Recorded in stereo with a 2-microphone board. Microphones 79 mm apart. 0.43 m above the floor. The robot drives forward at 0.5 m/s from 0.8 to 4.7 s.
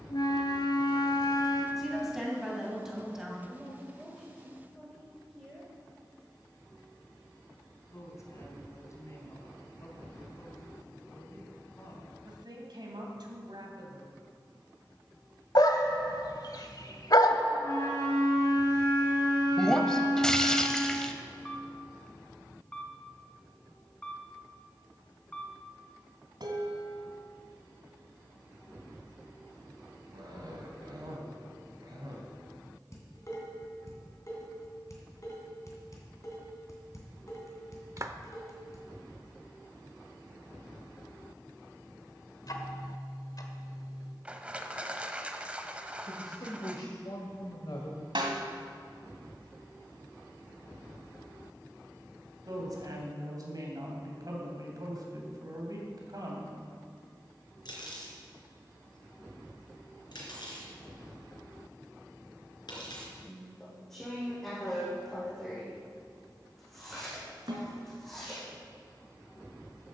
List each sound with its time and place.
0.1 s a flute: 65° left (ahead or behind), 1.4 m; by 1.7 s 50° left (ahead or behind), 1.6 m
1.8 s a woman speaking: 5° right (ahead or behind), 3 m
3.5 s a woman speaking: centre (ahead or behind), 1.5 m
7.9 s a woman speaking: 40° left (ahead or behind), 3 m
12.2 s a woman speaking: 65° right (ahead or behind), 2.5 m
15.6 s a dog barking: 55° left (ahead or behind), 0.9 m
17.6 s a flute: 35° left (ahead or behind), 5.5 m
19.6 s breaking glass: 10° left (ahead or behind), 0.8 m
21.4 s a camera shutter: 15° left (ahead or behind), 1.7 m
26.4 s dishes clattering: 65° right (ahead or behind), 2 m
30.1 s a cough: 60° right (ahead or behind), 2.5 m
32.9 s dishes clattering: 40° left (ahead or behind), 2.5 m
38.0 s a clap: 40° right (ahead or behind), 0.7 m
42.5 s ticking: 55° left (ahead or behind), 1.3 m
44.2 s crushing: 15° right (ahead or behind), 0.8 m
46.0 s a man speaking: 60° left (ahead or behind), 1.5 m
48.1 s a snare drum: 75° right (ahead or behind), 1.4 m
52.5 s a woman speaking: 55° right (ahead or behind), 3 m
57.6 s cutlery clinking: 65° left (ahead or behind), 3 m
63.2 s chewing: 5° left (ahead or behind), 4 m
67.5 s a snare drum: 75° right (ahead or behind), 3.5 m